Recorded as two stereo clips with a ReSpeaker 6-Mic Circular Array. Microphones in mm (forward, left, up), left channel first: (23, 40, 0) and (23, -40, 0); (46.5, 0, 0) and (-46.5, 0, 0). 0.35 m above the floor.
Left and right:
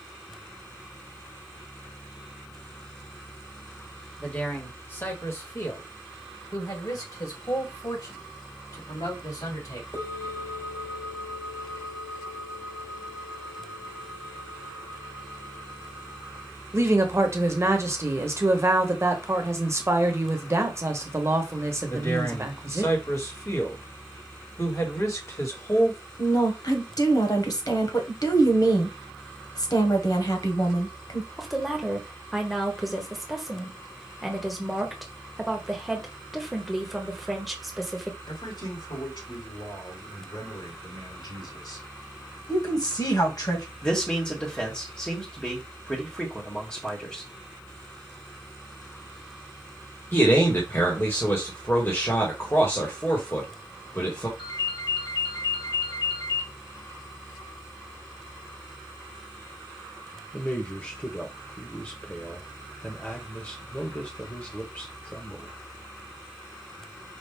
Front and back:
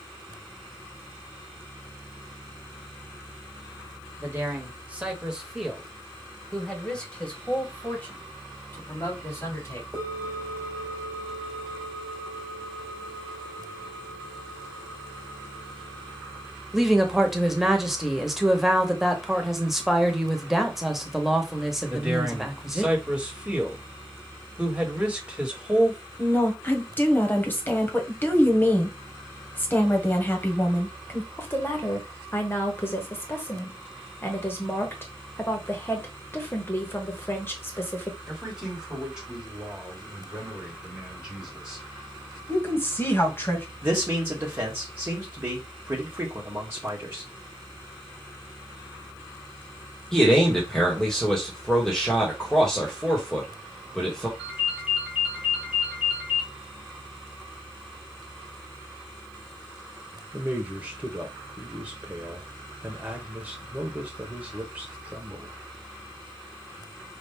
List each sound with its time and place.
4.2 s a man speaking: 150° left, 1.4 m; by 9.8 s 65° left, 3 m
9.9 s a bell: 115° left, 2.5 m
16.7 s a woman speaking: 95° right, 1.0 m
21.9 s a man speaking: 110° left, 1.7 m
26.2 s a woman speaking: 65° left, 1.4 m
31.4 s a woman speaking: straight ahead, 1.2 m
38.3 s a man speaking: 100° left, 3.5 m
42.5 s a woman speaking: 65° left, 2.0 m
43.8 s a man speaking: 150° left, 1.5 m
50.1 s a man speaking: 80° left, 1.5 m
54.4 s a ringtone: 100° left, 2.5 m
60.3 s a man speaking: 130° left, 1.0 m